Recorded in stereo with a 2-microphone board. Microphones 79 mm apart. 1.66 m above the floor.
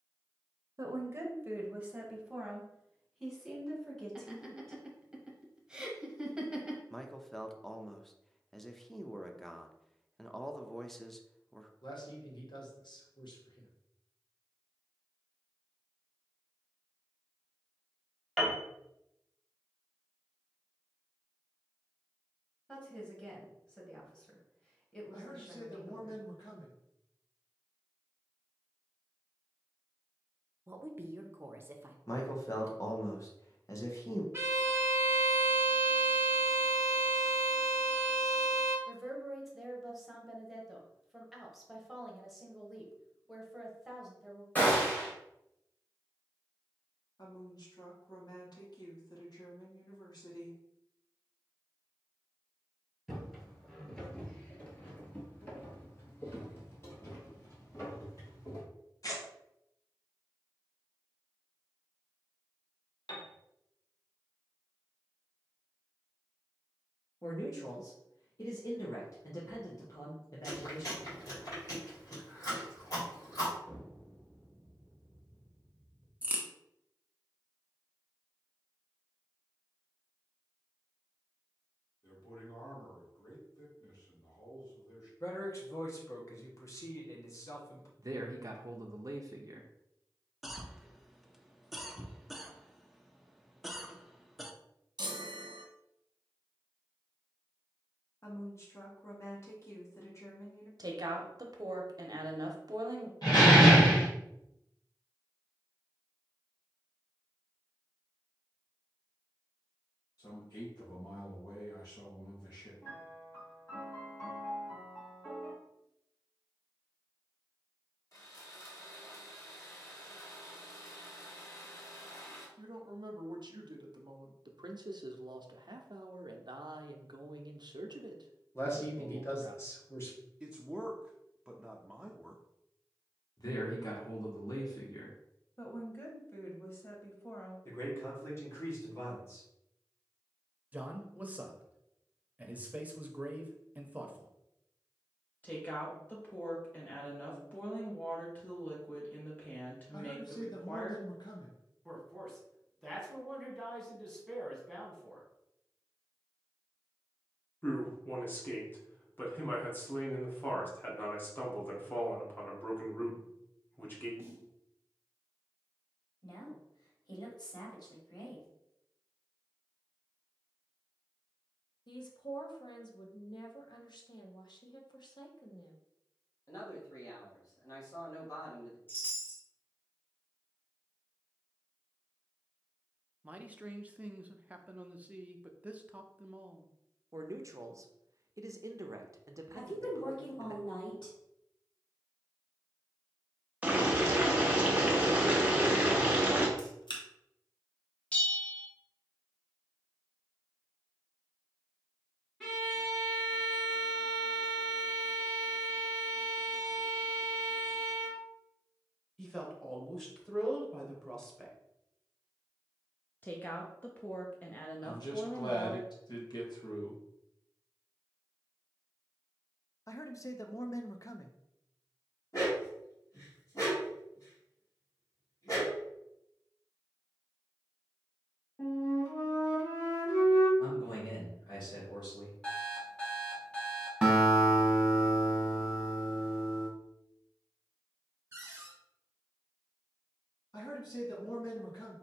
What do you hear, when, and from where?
0.8 s a woman speaking: 50° right (ahead or behind), 0.7 m; by 4.8 s 10° left (ahead or behind), 2.5 m
4.2 s laughter: 10° right (ahead or behind), 0.8 m
6.9 s a man speaking: 5° left (ahead or behind), 0.5 m
11.8 s a man speaking: 75° left (ahead or behind), 1.3 m
18.4 s a piano: 5° left (ahead or behind), 1.8 m
22.7 s a woman speaking: 10° left (ahead or behind), 1.9 m
25.1 s a man speaking: 60° left (ahead or behind), 2.5 m
30.7 s a woman speaking: 30° right (ahead or behind), 0.7 m
32.1 s a man speaking: 40° left (ahead or behind), 1.0 m
34.3 s a violin: 30° right (ahead or behind), 0.8 m
38.9 s a woman speaking: 5° right (ahead or behind), 1.2 m
44.5 s a gunshot: 20° left (ahead or behind), 1.6 m
47.2 s a woman speaking: 55° left (ahead or behind), 1.8 m
53.1 s footsteps: centre (ahead or behind), 1.7 m; by 58.6 s 35° left (ahead or behind), 3 m
59.0 s tearing paper: 45° left (ahead or behind), 0.9 m
63.1 s a piano: 65° left (ahead or behind), 1.2 m
67.2 s a man speaking: 45° left (ahead or behind), 1.0 m
70.4 s chewing: 50° left (ahead or behind), 2.5 m
73.7 s an explosion: 15° left (ahead or behind), 1.8 m
76.2 s a crack: 20° right (ahead or behind), 0.8 m
82.0 s a man speaking: 55° left (ahead or behind), 2 m
85.2 s a man speaking: 40° left (ahead or behind), 1.3 m
88.0 s a man speaking: 45° right (ahead or behind), 0.5 m
90.4 s a cough: centre (ahead or behind), 0.6 m
95.0 s a chime: 70° right (ahead or behind), 1.1 m
98.2 s a woman speaking: 35° left (ahead or behind), 1.1 m
100.8 s a woman speaking: 55° right (ahead or behind), 0.9 m
103.2 s a door slam: 55° left (ahead or behind), 2.5 m
110.2 s a man speaking: 55° left (ahead or behind), 1.4 m
112.8 s a piano: 40° left (ahead or behind), 2.5 m
118.1 s sawing: 45° left (ahead or behind), 1.6 m
122.6 s a woman speaking: 75° right (ahead or behind), 0.8 m
124.5 s a man speaking: 65° right (ahead or behind), 0.6 m
128.6 s a man speaking: 35° left (ahead or behind), 1.4 m
130.4 s a man speaking: 5° right (ahead or behind), 0.5 m
133.4 s a man speaking: 55° left (ahead or behind), 1.2 m
135.6 s a woman speaking: 35° left (ahead or behind), 1.3 m
137.7 s a man speaking: 35° left (ahead or behind), 1.7 m
140.7 s a man speaking: 20° right (ahead or behind), 0.8 m
145.4 s a woman speaking: 20° left (ahead or behind), 2 m
149.9 s a man speaking: 65° left (ahead or behind), 0.9 m
151.8 s a man speaking: 5° left (ahead or behind), 1.9 m
157.6 s a man speaking: 25° left (ahead or behind), 1.4 m
164.2 s a snare drum: 30° right (ahead or behind), 0.8 m
166.2 s a woman speaking: 65° left (ahead or behind), 1.5 m
171.9 s a woman speaking: 70° left (ahead or behind), 0.9 m
176.5 s a man speaking: 50° left (ahead or behind), 1.8 m
178.9 s a chime: 25° left (ahead or behind), 1.3 m
183.2 s a man speaking: 20° right (ahead or behind), 0.5 m
187.1 s a man speaking: 45° right (ahead or behind), 0.6 m
189.6 s a woman speaking: 70° left (ahead or behind), 1.4 m
193.6 s boiling: 20° right (ahead or behind), 1.0 m
196.6 s a camera shutter: 80° left, 0.9 m
198.1 s a bell: 15° left (ahead or behind), 0.6 m
202.4 s a violin: 5° left (ahead or behind), 2.5 m
209.2 s a woman speaking: 5° left (ahead or behind), 1.3 m
213.2 s a woman speaking: 20° left (ahead or behind), 0.5 m
214.8 s a man speaking: 65° left (ahead or behind), 1.2 m
219.9 s a man speaking: 45° left (ahead or behind), 0.5 m
222.3 s a dog barking: 45° left (ahead or behind), 1.6 m
228.6 s a flute: 45° left (ahead or behind), 2.0 m
230.6 s a man speaking: 60° left (ahead or behind), 2 m
232.4 s an alarm clock: 15° left (ahead or behind), 1.2 m
234.0 s a guitar: 10° right (ahead or behind), 1.2 m
238.3 s a cupboard door: 35° right (ahead or behind), 1.4 m
240.5 s a man speaking: 60° left (ahead or behind), 2.5 m